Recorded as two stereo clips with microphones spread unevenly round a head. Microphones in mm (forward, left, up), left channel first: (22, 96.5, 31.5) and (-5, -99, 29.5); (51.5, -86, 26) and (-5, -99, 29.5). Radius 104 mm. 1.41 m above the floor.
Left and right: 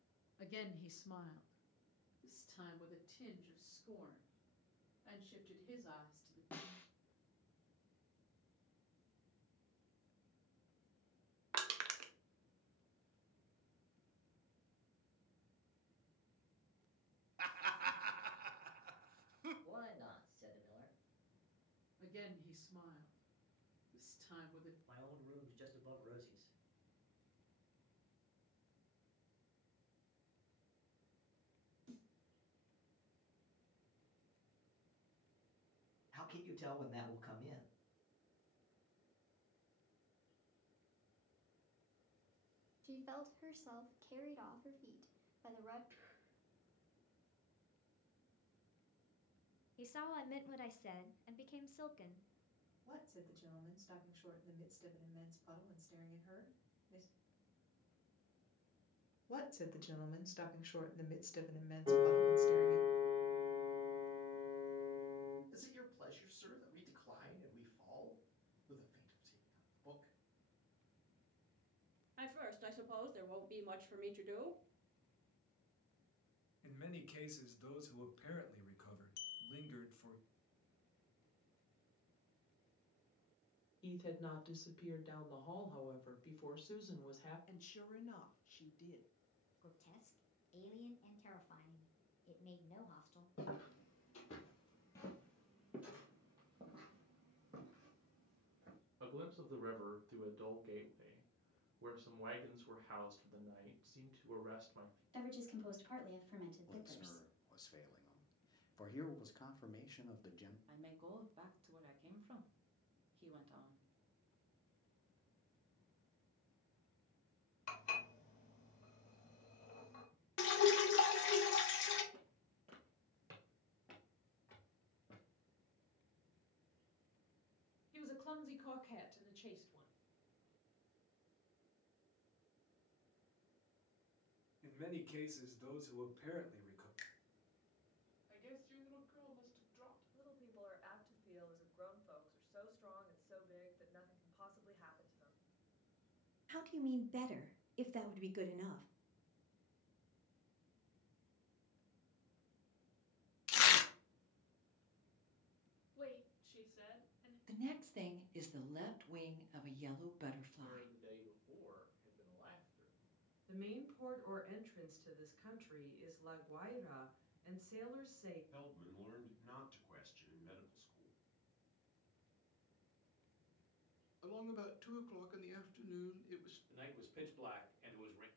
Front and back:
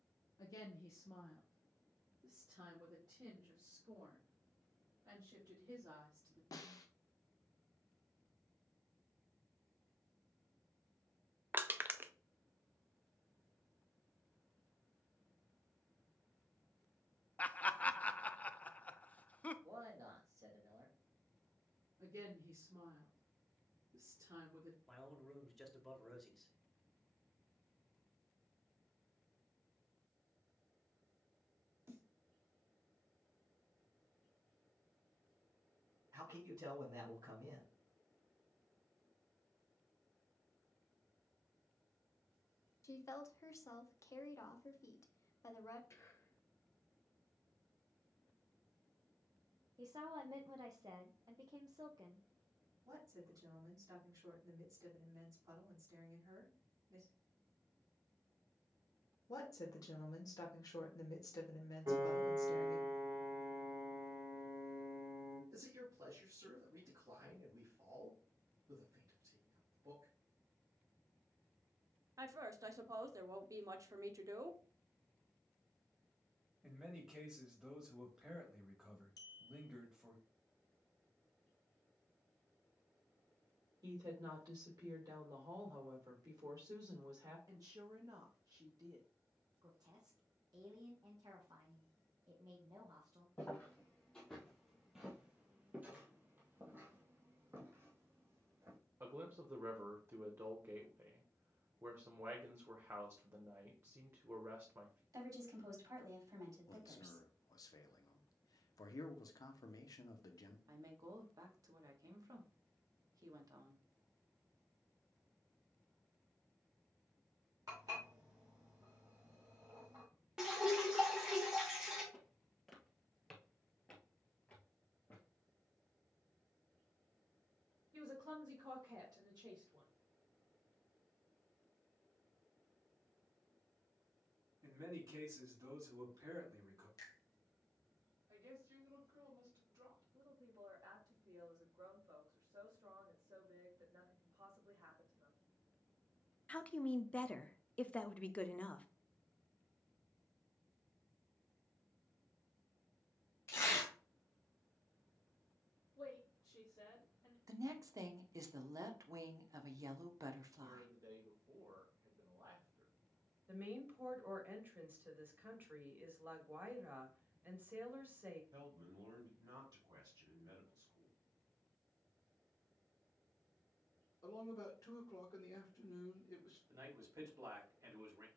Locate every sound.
0.4 s a woman speaking: 40° left, 0.6 m; by 6.4 s 170° left, 3 m
6.5 s a snare drum: straight ahead, 0.8 m
11.5 s crushing: 110° right, 0.6 m
17.4 s laughter: 55° right, 0.6 m
19.6 s a man speaking: 150° right, 2.0 m
22.0 s a woman speaking: 170° right, 3 m
24.9 s a man speaking: 75° right, 1.5 m
31.9 s a snare drum: 130° right, 2.5 m
36.1 s a man speaking: 165° left, 3 m
42.8 s a woman speaking: 20° right, 1.0 m
45.9 s whispering: 20° right, 0.6 m
49.8 s a woman speaking: 135° left, 0.6 m
52.9 s a woman speaking: 170° right, 3.5 m
59.3 s a woman speaking: 35° left, 1.2 m
61.9 s a piano: 165° right, 3.5 m
65.5 s a man speaking: 170° right, 3 m
72.2 s a woman speaking: 145° right, 0.8 m
76.6 s a man speaking: 105° left, 1.2 m
79.2 s a clink: 40° left, 0.6 m
83.8 s a woman speaking: 150° left, 1.6 m
87.5 s a woman speaking: 135° left, 0.9 m
89.6 s a woman speaking: 140° left, 0.8 m
93.4 s footsteps: 75° left, 1.9 m; by 98.8 s 140° right, 3 m
99.0 s a man speaking: 125° right, 1.1 m
105.1 s a woman speaking: 165° right, 3.5 m
106.7 s a man speaking: 10° left, 0.8 m
110.7 s a woman speaking: 160° right, 1.2 m
117.7 s dishes clattering: 135° left, 1.4 m
120.4 s dripping: 110° left, 0.9 m
122.1 s footsteps: 90° right, 1.6 m; by 125.3 s 55° left, 1.5 m
127.9 s a woman speaking: 145° left, 1.5 m
134.6 s a man speaking: 175° right, 3.5 m
137.0 s a finger snap: 50° left, 0.8 m
138.3 s a woman speaking: 165° left, 3 m
140.1 s a woman speaking: 170° left, 1.8 m
146.5 s a woman speaking: 50° right, 0.6 m
153.5 s tearing paper: 70° left, 0.5 m
156.0 s a woman speaking: 55° left, 1.1 m
157.5 s a woman speaking: 150° right, 0.9 m
160.6 s a man speaking: 150° right, 2.0 m
163.5 s a woman speaking: 110° right, 1.8 m
168.5 s a man speaking: 165° left, 3 m
174.2 s a man speaking: 70° left, 1.1 m
176.7 s a man speaking: 150° right, 2.5 m